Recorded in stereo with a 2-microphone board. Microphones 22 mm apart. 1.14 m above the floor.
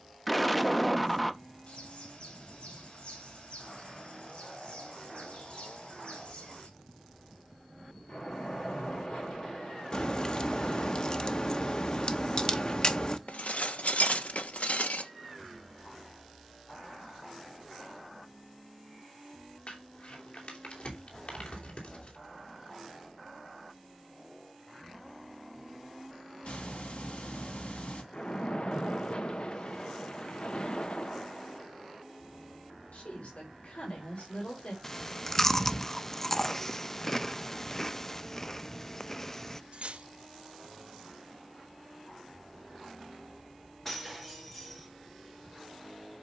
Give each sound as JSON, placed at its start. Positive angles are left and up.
{"t": 0.3, "sound": "an explosion", "side_deg": 0, "distance_m": 0.6}
{"t": 1.7, "sound": "a bird", "side_deg": 80, "distance_m": 5.5}
{"t": 8.1, "sound": "a splash", "side_deg": 50, "distance_m": 4.0}
{"t": 9.9, "sound": "a crack", "side_deg": 40, "distance_m": 0.9}
{"t": 13.3, "sound": "dishes clattering", "side_deg": 75, "distance_m": 1.0}
{"t": 19.7, "sound": "crumpling", "side_deg": 65, "distance_m": 3.0}
{"t": 26.4, "sound": "a hiss", "side_deg": 65, "distance_m": 2.5}
{"t": 28.1, "sound": "a splash", "side_deg": 45, "distance_m": 1.0}
{"t": 32.9, "sound": "a woman speaking", "side_deg": 80, "distance_m": 4.5}
{"t": 34.8, "sound": "chewing", "side_deg": 15, "distance_m": 0.5}
{"t": 39.7, "sound": "cutlery clinking", "side_deg": -60, "distance_m": 1.0}
{"t": 43.9, "sound": "breaking glass", "side_deg": 5, "distance_m": 2.5}